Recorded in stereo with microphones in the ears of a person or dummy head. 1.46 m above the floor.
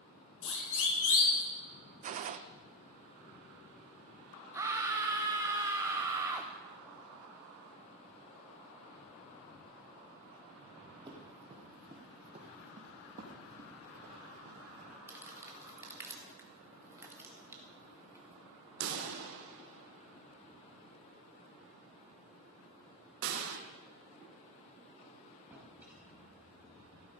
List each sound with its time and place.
0.4 s a siren: 65° left (ahead or behind), 3 m; by 1.4 s 70° left (ahead or behind), 2 m
2.0 s a gunshot: 50° right (ahead or behind), 0.8 m
4.5 s a scream: 20° right (ahead or behind), 0.7 m
11.1 s running footsteps: 20° right (ahead or behind), 3.5 m; by 15.0 s 50° right (ahead or behind), 4.5 m
15.1 s crumpling: 10° right (ahead or behind), 1.7 m
18.8 s a pop: 75° right (ahead or behind), 1.4 m
25.5 s a drawer: 5° right (ahead or behind), 5 m